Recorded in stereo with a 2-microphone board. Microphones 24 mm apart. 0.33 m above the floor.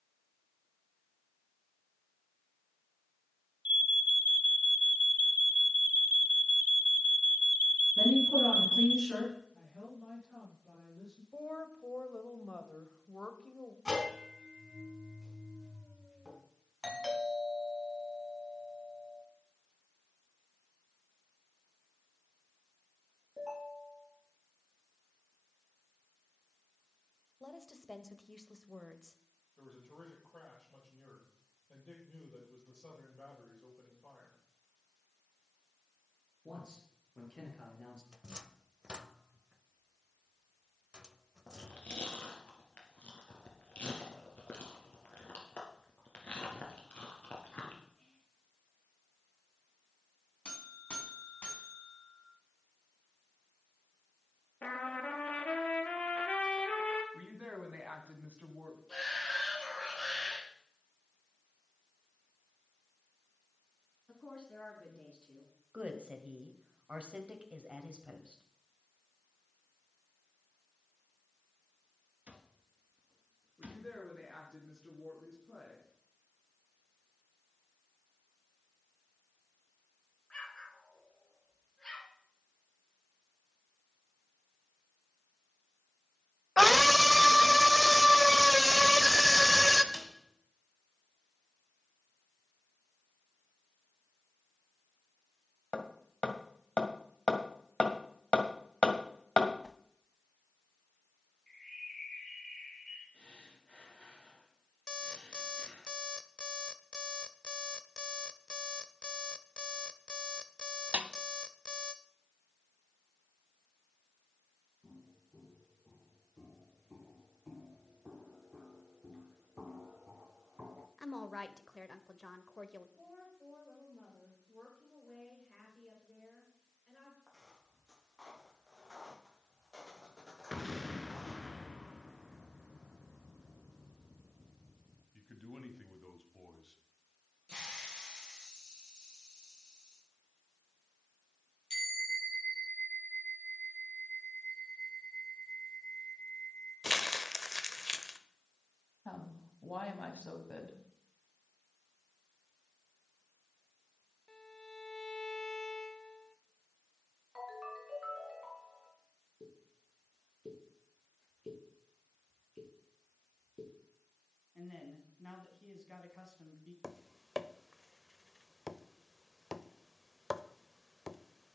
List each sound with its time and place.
3.6 s an alarm: 55° right (ahead or behind), 1.8 m
8.0 s a woman speaking: 35° left (ahead or behind), 5.5 m
9.5 s a woman speaking: 20° left (ahead or behind), 4.5 m
11.3 s a woman speaking: 40° left (ahead or behind), 1.4 m
13.8 s a bell: 10° right (ahead or behind), 3.5 m
16.8 s a doorbell: 15° right (ahead or behind), 4 m
23.4 s a ringtone: 10° right (ahead or behind), 6 m
27.4 s a woman speaking: 25° left (ahead or behind), 1.1 m
29.6 s a man speaking: 55° left (ahead or behind), 9 m
36.5 s a man speaking: 40° left (ahead or behind), 5.5 m
38.1 s a cupboard door: 35° right (ahead or behind), 0.6 m
41.5 s chewing: 80° left, 2.5 m
48.0 s whispering: 55° left (ahead or behind), 6.5 m
50.5 s a buzzer: 65° left (ahead or behind), 3.5 m
54.6 s a trumpet: 70° left (ahead or behind), 1.9 m
57.1 s a woman speaking: 60° right (ahead or behind), 3 m
58.9 s a shout: 35° left (ahead or behind), 4.5 m
64.1 s a woman speaking: 55° left (ahead or behind), 4.5 m
65.7 s a woman speaking: 50° right (ahead or behind), 1.7 m
72.3 s an alarm clock: 65° right (ahead or behind), 2 m
73.6 s a woman speaking: 30° left (ahead or behind), 5 m
80.3 s an explosion: 45° left (ahead or behind), 2.5 m
86.6 s a scream: centre (ahead or behind), 1.0 m
89.9 s a snare drum: 15° right (ahead or behind), 1.7 m
95.7 s hammering: 50° left (ahead or behind), 1.9 m
99.6 s a whoosh: 15° left (ahead or behind), 0.6 m
101.5 s a bird: 10° left (ahead or behind), 5 m
103.1 s breathing: 40° left (ahead or behind), 4.5 m
104.9 s an alarm clock: 35° left (ahead or behind), 0.8 m
110.9 s a snare drum: 70° right (ahead or behind), 0.8 m
114.8 s footsteps: 5° left (ahead or behind), 6 m; by 120.9 s 70° right (ahead or behind), 1.5 m
121.0 s a woman speaking: 20° left (ahead or behind), 1.0 m
123.0 s a woman speaking: 20° left (ahead or behind), 8 m
127.3 s footsteps: centre (ahead or behind), 6 m; by 131.5 s 20° left (ahead or behind), 5 m
130.5 s an explosion: centre (ahead or behind), 2 m
135.1 s a man speaking: 20° left (ahead or behind), 1.7 m
137.5 s a hiss: 50° left (ahead or behind), 8 m
141.7 s a bell: 40° left (ahead or behind), 7.5 m
146.8 s crumpling: 20° left (ahead or behind), 0.9 m
149.1 s a woman speaking: 60° left (ahead or behind), 2.5 m
154.3 s a violin: 30° left (ahead or behind), 0.5 m
157.3 s a ringtone: 20° right (ahead or behind), 3.5 m
159.4 s a pop: 15° left (ahead or behind), 5.5 m
164.6 s a man speaking: 10° right (ahead or behind), 3 m
166.8 s tapping: 5° left (ahead or behind), 0.6 m